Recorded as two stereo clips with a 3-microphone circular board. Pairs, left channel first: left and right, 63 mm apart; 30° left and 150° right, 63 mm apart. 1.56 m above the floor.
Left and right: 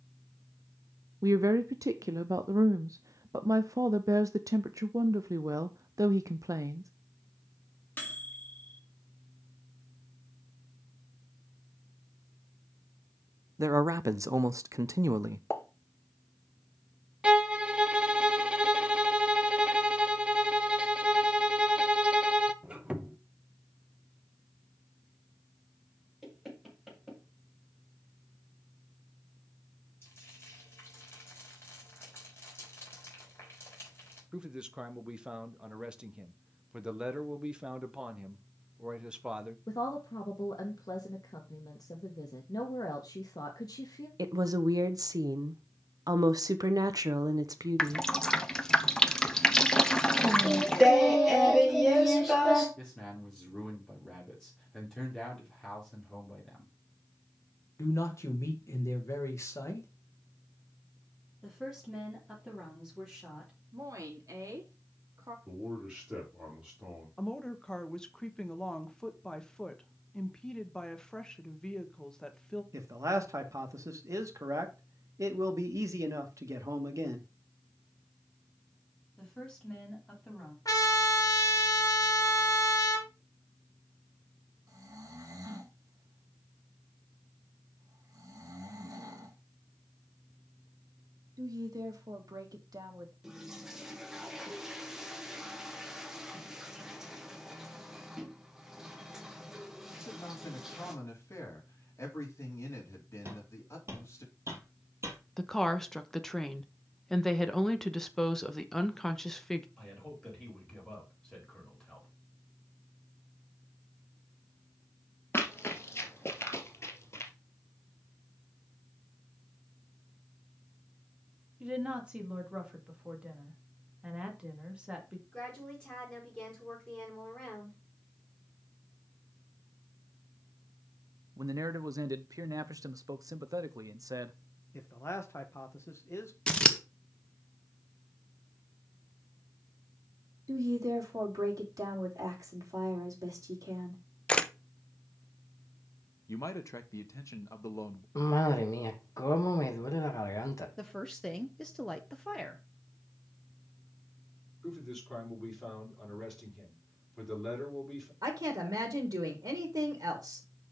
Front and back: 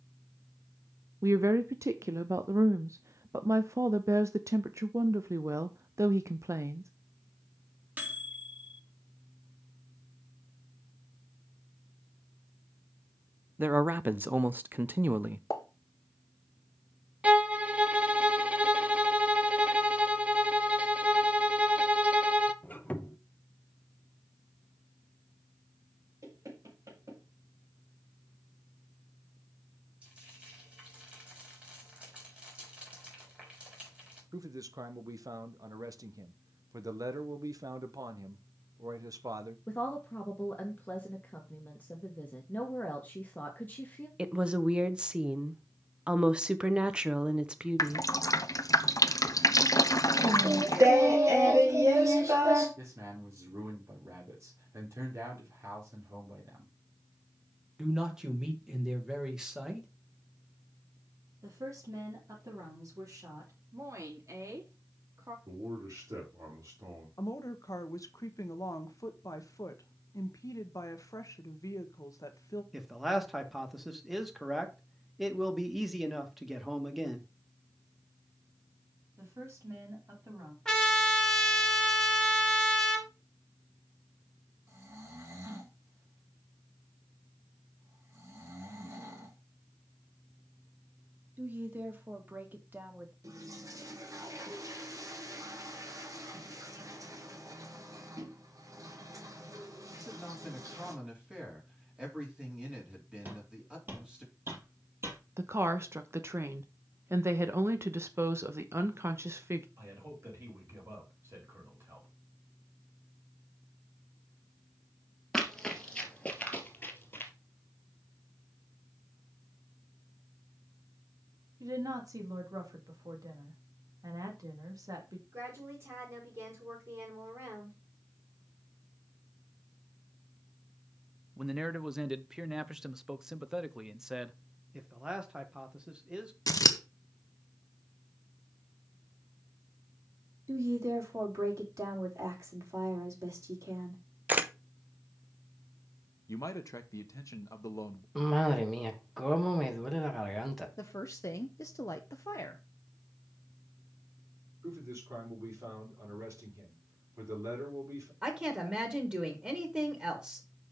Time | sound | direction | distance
1.2 | a woman speaking | 115° right | 0.5 m
8.0 | a microwave | 150° left | 2 m
13.6 | a man speaking | 100° right | 0.5 m
15.5 | a pop | 45° left | 1.0 m
17.2 | a violin | 130° right | 0.6 m
22.6 | a squeak | 25° right | 0.9 m
26.2 | knocking | straight behind | 4.5 m
30.0 | frying | 140° left | 4 m
34.3 | a man speaking | 165° right | 1.0 m
39.7 | a woman speaking | 90° left | 1.4 m
44.2 | a woman speaking | 75° right | 1.0 m
47.8 | dripping | 10° left | 0.7 m
50.2 | singing | straight behind | 2.5 m
52.8 | a man speaking | 170° left | 3.5 m
57.8 | a man speaking | 130° left | 2 m
61.4 | a woman speaking | 175° left | 3.5 m
63.7 | a woman speaking | 120° right | 3 m
65.5 | a man speaking | 170° right | 4 m
67.2 | a woman speaking | 10° left | 1.1 m
72.7 | a man speaking | 60° right | 1.4 m
79.2 | a woman speaking | 165° left | 5 m
80.7 | a trumpet | 115° left | 2.5 m
84.7 | snoring | 115° right | 2 m
91.4 | a woman speaking | 90° right | 1.9 m
93.2 | a toilet flushing | 170° right | 1.6 m
100.0 | a man speaking | 135° left | 3.5 m
103.2 | footsteps | 110° right | 2 m
105.4 | a woman speaking | 175° left | 1.0 m
109.8 | a man speaking | 170° left | 5 m
115.3 | running footsteps | 110° left | 1.9 m
121.6 | a woman speaking | 165° right | 2 m
125.3 | a woman speaking | 165° left | 4.5 m
131.4 | a man speaking | 70° right | 0.7 m
134.7 | a man speaking | 135° left | 1.4 m
136.5 | scissors | 15° left | 1.1 m
140.5 | a woman speaking | 115° right | 3 m
144.3 | a camera shutter | 160° left | 0.6 m
146.3 | a man speaking | 55° left | 1.0 m
148.2 | a cough | 120° left | 1.4 m
150.8 | a woman speaking | 10° left | 0.7 m
154.6 | a man speaking | 175° left | 4.5 m
158.2 | a woman speaking | 80° right | 1.9 m